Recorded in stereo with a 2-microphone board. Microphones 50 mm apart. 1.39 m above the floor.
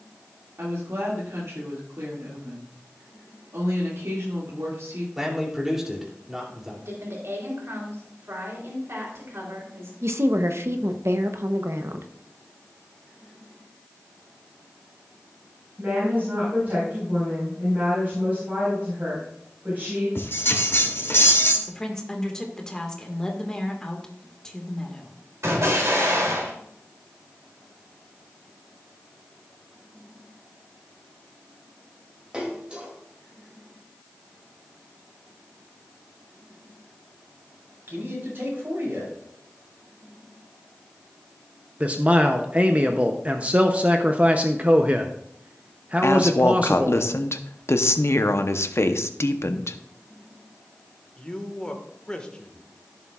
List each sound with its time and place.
0.6 s a woman speaking: 80° right, 2 m
5.2 s a man speaking: 10° right (ahead or behind), 3 m
6.8 s a woman speaking: 65° right (ahead or behind), 3.5 m
10.0 s a woman speaking: 65° right (ahead or behind), 0.8 m
15.8 s a woman speaking: 40° right (ahead or behind), 4.5 m
20.1 s a bell: 60° left (ahead or behind), 2.5 m
21.7 s a woman speaking: 15° left (ahead or behind), 1.7 m
25.4 s an explosion: 85° right, 3 m
32.3 s a splash: 20° right (ahead or behind), 2.5 m
37.9 s a man speaking: 50° right (ahead or behind), 6 m
41.8 s a man speaking: 30° right (ahead or behind), 0.6 m
46.0 s a woman speaking: 70° left (ahead or behind), 0.8 m
51.2 s a man speaking: 20° left (ahead or behind), 1.6 m